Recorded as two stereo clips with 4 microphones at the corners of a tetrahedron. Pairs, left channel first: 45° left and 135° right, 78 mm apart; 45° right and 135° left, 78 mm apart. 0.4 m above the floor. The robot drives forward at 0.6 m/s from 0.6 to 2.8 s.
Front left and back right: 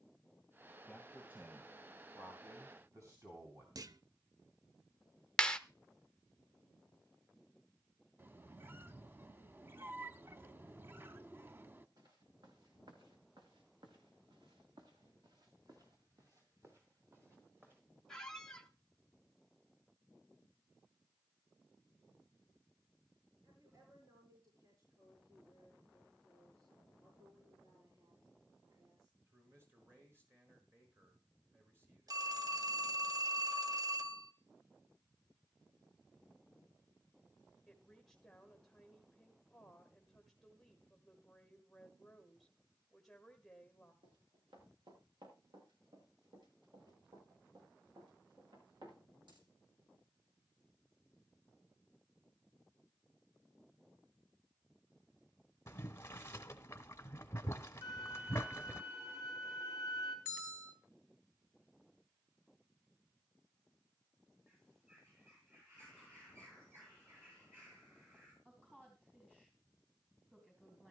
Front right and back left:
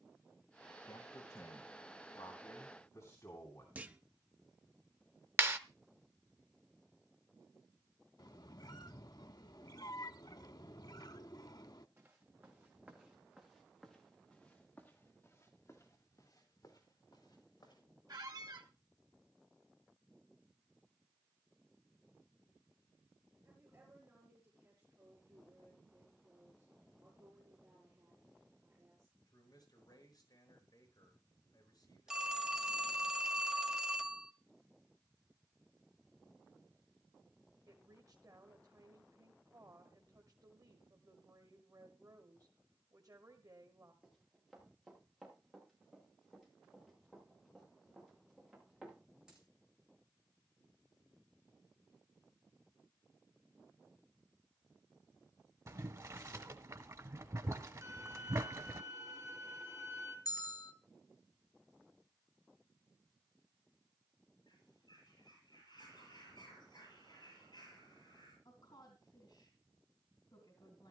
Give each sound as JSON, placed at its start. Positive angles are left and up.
{"t": 0.9, "sound": "a man speaking", "azimuth_deg": -65, "distance_m": 3.0}
{"t": 3.8, "sound": "a clunk", "azimuth_deg": -160, "distance_m": 0.5}
{"t": 5.4, "sound": "a clap", "azimuth_deg": 120, "distance_m": 0.7}
{"t": 8.2, "sound": "a squeak", "azimuth_deg": -75, "distance_m": 0.5}
{"t": 12.0, "sound": "footsteps", "azimuth_deg": -165, "distance_m": 4.0}
{"t": 18.1, "sound": "a squeak", "azimuth_deg": 130, "distance_m": 1.2}
{"t": 23.4, "sound": "a woman speaking", "azimuth_deg": -170, "distance_m": 7.0}
{"t": 29.3, "sound": "a man speaking", "azimuth_deg": -80, "distance_m": 5.0}
{"t": 32.1, "sound": "a phone ringing", "azimuth_deg": -145, "distance_m": 1.3}
{"t": 37.7, "sound": "a woman speaking", "azimuth_deg": 130, "distance_m": 1.6}
{"t": 44.0, "sound": "running footsteps", "azimuth_deg": -140, "distance_m": 6.0}
{"t": 49.3, "sound": "a dropped coin", "azimuth_deg": -145, "distance_m": 5.0}
{"t": 55.7, "sound": "boiling", "azimuth_deg": 100, "distance_m": 1.0}
{"t": 57.8, "sound": "a violin", "azimuth_deg": 175, "distance_m": 3.5}
{"t": 60.2, "sound": "a bell", "azimuth_deg": -55, "distance_m": 2.5}
{"t": 64.5, "sound": "a bird", "azimuth_deg": -70, "distance_m": 9.5}
{"t": 68.5, "sound": "a woman speaking", "azimuth_deg": -65, "distance_m": 3.5}